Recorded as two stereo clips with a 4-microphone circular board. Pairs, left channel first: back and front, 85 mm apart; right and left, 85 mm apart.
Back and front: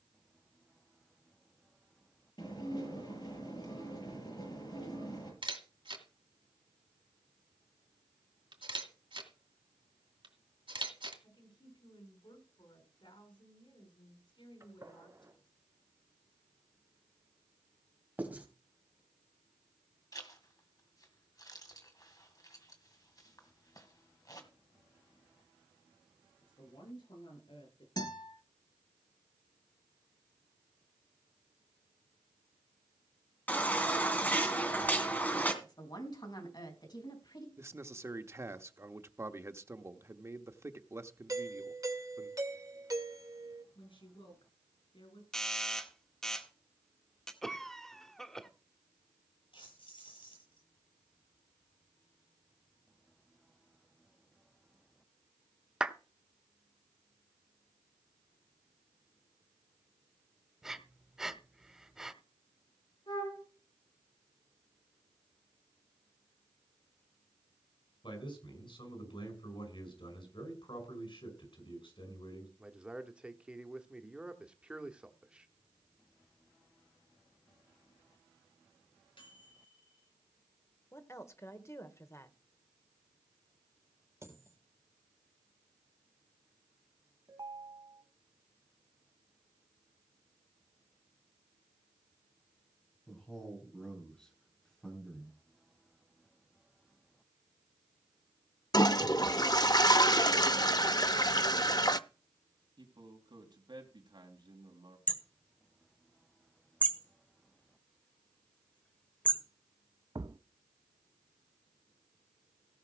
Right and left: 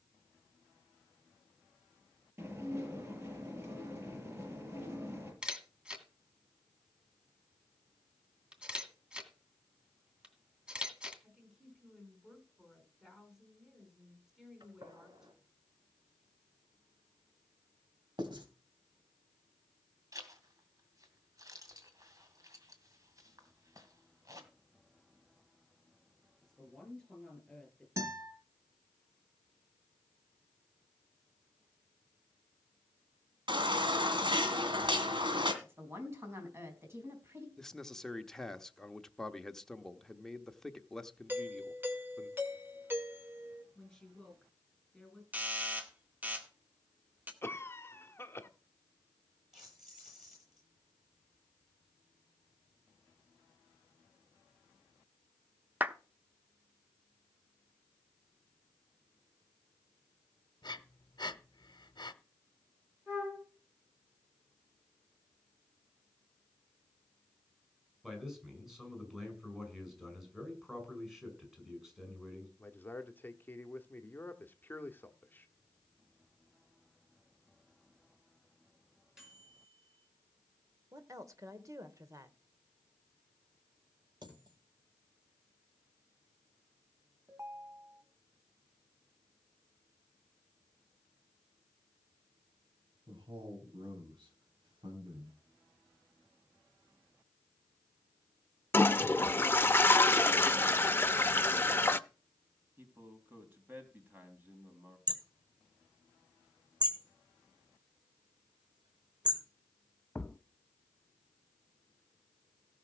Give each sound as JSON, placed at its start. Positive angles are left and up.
{"t": 2.4, "sound": "dishes clattering", "azimuth_deg": 150, "distance_m": 7.0}
{"t": 5.4, "sound": "a camera shutter", "azimuth_deg": 10, "distance_m": 2.0}
{"t": 11.2, "sound": "a woman speaking", "azimuth_deg": 175, "distance_m": 4.5}
{"t": 14.6, "sound": "a gunshot", "azimuth_deg": 55, "distance_m": 2.5}
{"t": 18.2, "sound": "writing", "azimuth_deg": 70, "distance_m": 2.5}
{"t": 20.1, "sound": "a zipper", "azimuth_deg": 135, "distance_m": 2.0}
{"t": 26.4, "sound": "a woman speaking", "azimuth_deg": -175, "distance_m": 9.5}
{"t": 28.0, "sound": "a guitar", "azimuth_deg": 145, "distance_m": 6.5}
{"t": 33.5, "sound": "a baby crying", "azimuth_deg": 110, "distance_m": 2.5}
{"t": 35.6, "sound": "a woman speaking", "azimuth_deg": 150, "distance_m": 4.0}
{"t": 37.6, "sound": "a man speaking", "azimuth_deg": -10, "distance_m": 0.9}
{"t": 41.3, "sound": "a doorbell", "azimuth_deg": 30, "distance_m": 2.0}
{"t": 43.8, "sound": "a woman speaking", "azimuth_deg": -175, "distance_m": 6.5}
{"t": 45.3, "sound": "a doorbell", "azimuth_deg": 115, "distance_m": 1.9}
{"t": 47.4, "sound": "a cough", "azimuth_deg": -100, "distance_m": 1.1}
{"t": 49.5, "sound": "keys jangling", "azimuth_deg": 175, "distance_m": 9.0}
{"t": 55.8, "sound": "a clap", "azimuth_deg": 70, "distance_m": 0.9}
{"t": 60.6, "sound": "breathing", "azimuth_deg": -85, "distance_m": 0.9}
{"t": 63.1, "sound": "a flute", "azimuth_deg": 165, "distance_m": 9.5}
{"t": 68.0, "sound": "a man speaking", "azimuth_deg": 175, "distance_m": 6.0}
{"t": 72.6, "sound": "a man speaking", "azimuth_deg": -65, "distance_m": 1.1}
{"t": 79.2, "sound": "a microwave", "azimuth_deg": 175, "distance_m": 6.0}
{"t": 80.9, "sound": "a woman speaking", "azimuth_deg": 135, "distance_m": 1.4}
{"t": 84.2, "sound": "a dropped coin", "azimuth_deg": 60, "distance_m": 5.5}
{"t": 87.3, "sound": "a ringtone", "azimuth_deg": 35, "distance_m": 1.8}
{"t": 93.1, "sound": "a man speaking", "azimuth_deg": 100, "distance_m": 4.0}
{"t": 98.7, "sound": "a toilet flushing", "azimuth_deg": -150, "distance_m": 0.6}
{"t": 102.8, "sound": "a man speaking", "azimuth_deg": 25, "distance_m": 3.0}
{"t": 105.1, "sound": "hammering", "azimuth_deg": 110, "distance_m": 1.5}
{"t": 110.2, "sound": "a thud", "azimuth_deg": -20, "distance_m": 0.5}